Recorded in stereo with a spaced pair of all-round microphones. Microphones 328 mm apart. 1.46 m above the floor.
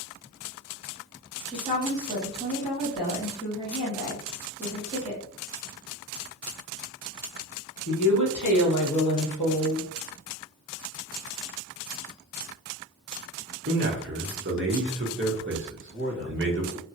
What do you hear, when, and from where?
1.5 s a woman speaking: 20° right (ahead or behind), 1.8 m
7.9 s a woman speaking: 65° left (ahead or behind), 0.8 m
13.7 s a man speaking: 35° right (ahead or behind), 0.8 m
15.8 s a man speaking: 30° right (ahead or behind), 1.9 m